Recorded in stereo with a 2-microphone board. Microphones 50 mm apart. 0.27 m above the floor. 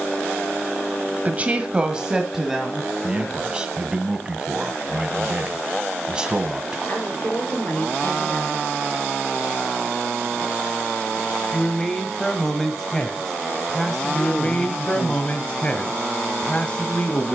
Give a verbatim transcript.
The chief ghost said to them, "The Empress you've been looking for night and day. The store. You remain for a moment tense, passively remain for a moment tense, passively aware.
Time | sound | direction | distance
1.2 | a woman speaking | 35° right (ahead or behind) | 1.4 m
3.0 | a man speaking | 20° right (ahead or behind) | 1.5 m
6.9 | a woman speaking | 30° left (ahead or behind) | 5 m
11.5 | a man speaking | 5° left (ahead or behind) | 1.4 m
14.2 | a man speaking | 25° left (ahead or behind) | 1.2 m